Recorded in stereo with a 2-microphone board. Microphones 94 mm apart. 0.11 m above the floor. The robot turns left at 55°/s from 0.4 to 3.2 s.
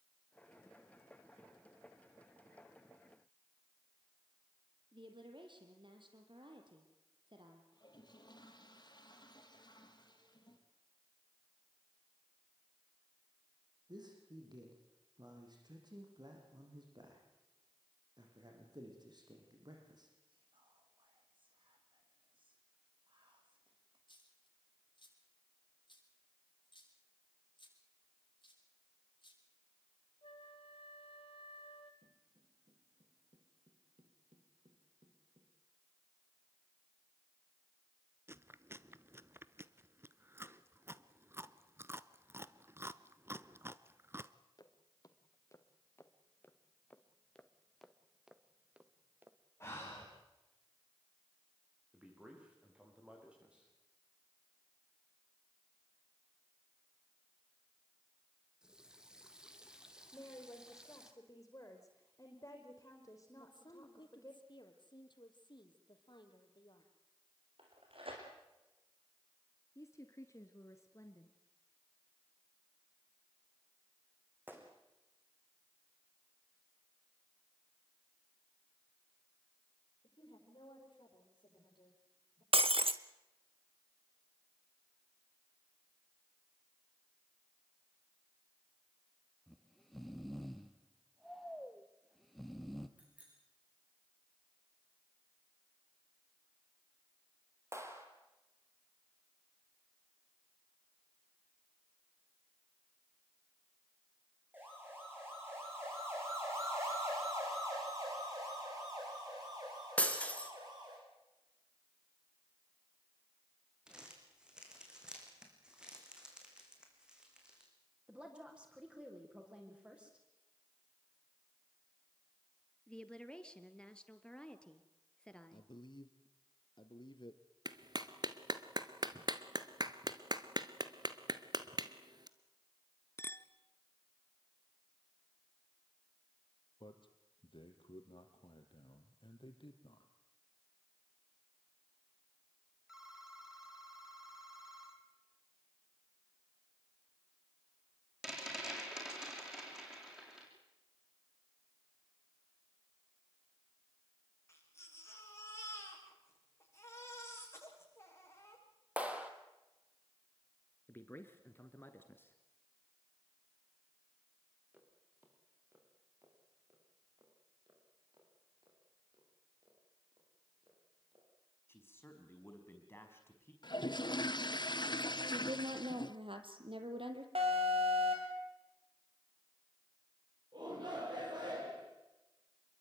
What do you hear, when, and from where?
4.9 s a woman speaking: 60° right (ahead or behind), 3.5 m
7.7 s a toilet flushing: 45° left (ahead or behind), 4 m
13.9 s a man speaking: 45° right (ahead or behind), 6.5 m
20.3 s whispering: 60° right (ahead or behind), 6.5 m
24.1 s a dropped coin: 55° left (ahead or behind), 8 m
30.2 s a flute: 75° left (ahead or behind), 2.5 m
32.0 s footsteps: 85° right, 2.5 m; by 35.5 s 90° right, 5 m
38.3 s chewing: 25° right (ahead or behind), 0.8 m
44.6 s footsteps: 40° left (ahead or behind), 3 m; by 49.4 s 20° right (ahead or behind), 2.5 m
49.6 s breathing: 25° left (ahead or behind), 8 m
51.9 s a man speaking: 10° right (ahead or behind), 8.5 m
58.6 s a running tap: 10° right (ahead or behind), 2.5 m
60.1 s a woman speaking: 30° left (ahead or behind), 4.5 m
63.4 s a woman speaking: 50° left (ahead or behind), 3.5 m
67.6 s tearing paper: 70° right (ahead or behind), 6 m
69.8 s a woman speaking: 30° left (ahead or behind), 1.7 m
74.5 s a gunshot: 20° right (ahead or behind), 5 m
80.0 s a woman speaking: 60° left (ahead or behind), 8 m
82.5 s breaking glass: 75° right (ahead or behind), 1.1 m
89.5 s snoring: centre (ahead or behind), 1.8 m
93.0 s a bicycle bell: 15° right (ahead or behind), 9 m
97.7 s a clap: 30° right (ahead or behind), 4 m
104.5 s a siren: 20° right (ahead or behind), 9 m; by 111.0 s 45° right (ahead or behind), 10.5 m
110.0 s breaking glass: 15° left (ahead or behind), 3 m
113.9 s crumpling: 10° right (ahead or behind), 5.5 m
118.1 s a woman speaking: 10° right (ahead or behind), 6.5 m
122.9 s a woman speaking: 10° left (ahead or behind), 2 m
125.5 s a man speaking: 55° left (ahead or behind), 1.9 m
127.7 s a clap: 45° right (ahead or behind), 1.5 m
133.2 s a clink: 25° left (ahead or behind), 1.0 m
136.8 s a man speaking: 60° left (ahead or behind), 3.5 m
142.9 s a phone ringing: 5° right (ahead or behind), 3.5 m
148.2 s a rattle: 5° right (ahead or behind), 7.5 m
154.5 s a baby crying: 30° left (ahead or behind), 8.5 m
159.0 s a clap: 15° right (ahead or behind), 3 m
160.9 s a man speaking: 25° left (ahead or behind), 1.9 m
164.7 s footsteps: 15° right (ahead or behind), 7 m; by 171.2 s 55° right (ahead or behind), 14 m
171.7 s a man speaking: 25° left (ahead or behind), 5 m
173.6 s a toilet flushing: 50° left (ahead or behind), 0.8 m
175.3 s a woman speaking: 65° right (ahead or behind), 3.5 m
177.3 s an alarm: 80° right, 5 m
180.5 s a shout: 50° right (ahead or behind), 9 m